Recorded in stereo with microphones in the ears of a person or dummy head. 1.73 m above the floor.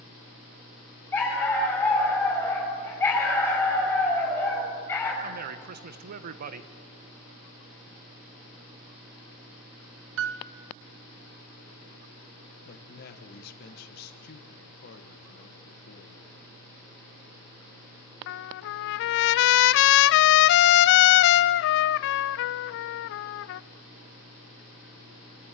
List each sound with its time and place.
1.1 s a dog barking: 10° left (ahead or behind), 6.5 m
5.2 s a man speaking: 45° right (ahead or behind), 1.3 m
10.2 s a piano: 65° right (ahead or behind), 1.1 m
12.7 s a man speaking: 55° left (ahead or behind), 1.8 m
18.3 s a trumpet: 65° left (ahead or behind), 0.5 m